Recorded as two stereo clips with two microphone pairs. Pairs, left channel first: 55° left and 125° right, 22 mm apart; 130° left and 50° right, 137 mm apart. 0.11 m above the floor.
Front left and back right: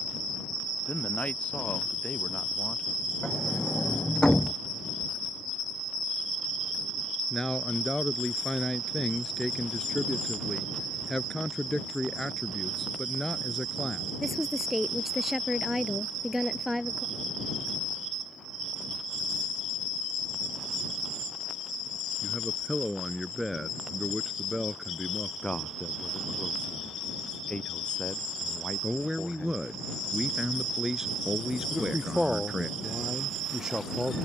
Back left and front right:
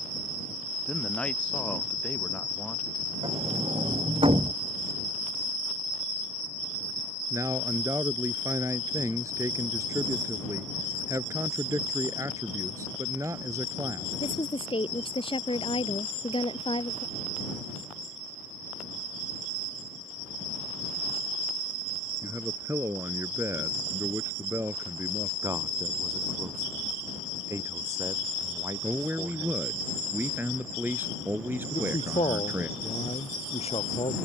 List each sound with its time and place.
0.9 s a man speaking: 50° left
3.2 s a sliding door: 5° right
7.3 s a man speaking: 10° right
14.2 s a woman speaking: 160° left
22.2 s a man speaking: 35° right
25.4 s a man speaking: 20° left
28.8 s a man speaking: 105° right
31.7 s a man speaking: 170° left